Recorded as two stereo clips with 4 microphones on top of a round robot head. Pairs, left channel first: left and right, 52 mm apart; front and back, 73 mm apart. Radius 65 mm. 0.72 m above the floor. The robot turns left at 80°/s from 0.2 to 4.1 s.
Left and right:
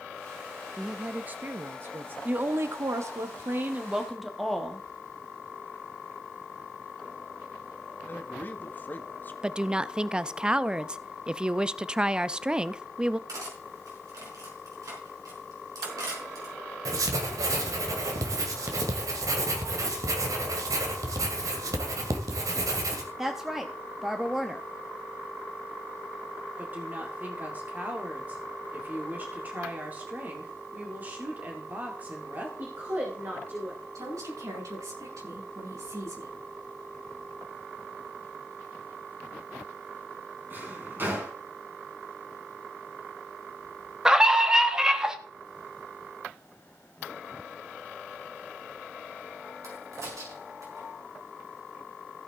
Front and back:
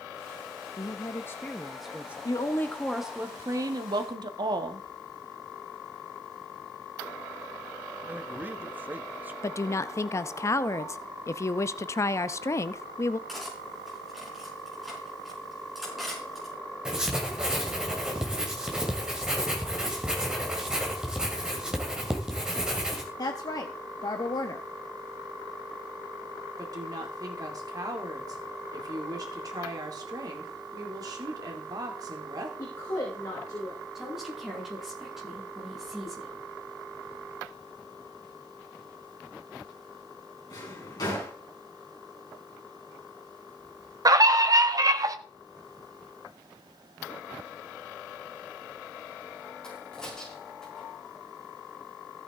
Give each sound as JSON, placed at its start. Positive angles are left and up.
{"t": 0.8, "sound": "a woman speaking", "azimuth_deg": -5, "distance_m": 0.6}
{"t": 2.2, "sound": "a woman speaking", "azimuth_deg": -35, "distance_m": 1.4}
{"t": 8.1, "sound": "a man speaking", "azimuth_deg": 125, "distance_m": 1.2}
{"t": 9.4, "sound": "a woman speaking", "azimuth_deg": -25, "distance_m": 0.6}
{"t": 13.3, "sound": "cutlery clinking", "azimuth_deg": -90, "distance_m": 5.0}
{"t": 16.9, "sound": "writing", "azimuth_deg": -100, "distance_m": 2.0}
{"t": 23.2, "sound": "a woman speaking", "azimuth_deg": -10, "distance_m": 1.0}
{"t": 26.6, "sound": "a woman speaking", "azimuth_deg": -145, "distance_m": 2.5}
{"t": 32.6, "sound": "a woman speaking", "azimuth_deg": -50, "distance_m": 3.0}
{"t": 34.0, "sound": "a woman speaking", "azimuth_deg": -95, "distance_m": 7.5}
{"t": 40.5, "sound": "a drawer", "azimuth_deg": -45, "distance_m": 4.5}
{"t": 44.0, "sound": "a scream", "azimuth_deg": -165, "distance_m": 1.1}
{"t": 49.6, "sound": "a crack", "azimuth_deg": -80, "distance_m": 5.0}